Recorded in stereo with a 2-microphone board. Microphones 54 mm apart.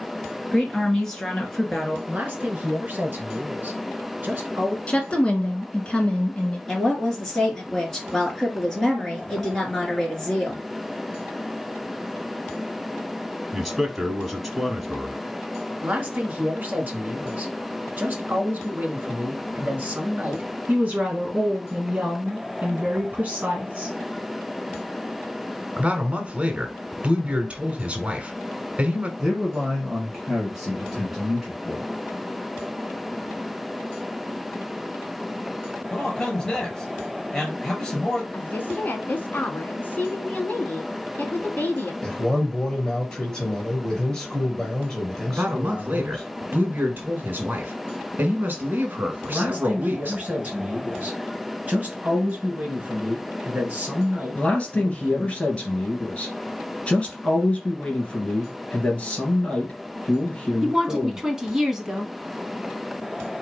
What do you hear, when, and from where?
0.5 s a woman speaking: 5° left (ahead or behind), 2.0 m
2.1 s a man speaking: 35° right (ahead or behind), 2.0 m
4.9 s a woman speaking: 20° left (ahead or behind), 1.7 m
6.7 s a woman speaking: 5° left (ahead or behind), 2.5 m
13.5 s a man speaking: centre (ahead or behind), 1.3 m
15.8 s a man speaking: 35° right (ahead or behind), 1.2 m
20.7 s a woman speaking: 30° right (ahead or behind), 2 m
25.8 s a man speaking: 25° right (ahead or behind), 1.4 m
29.2 s a man speaking: 5° right (ahead or behind), 1.7 m
35.9 s a man speaking: 10° left (ahead or behind), 3 m
38.3 s a woman speaking: 35° left (ahead or behind), 1.4 m
42.0 s a man speaking: 10° left (ahead or behind), 3 m
45.3 s a man speaking: 35° right (ahead or behind), 1.2 m
49.3 s a man speaking: 25° right (ahead or behind), 2.5 m
54.4 s a man speaking: 20° left (ahead or behind), 2.5 m
60.6 s a woman speaking: 10° right (ahead or behind), 1.2 m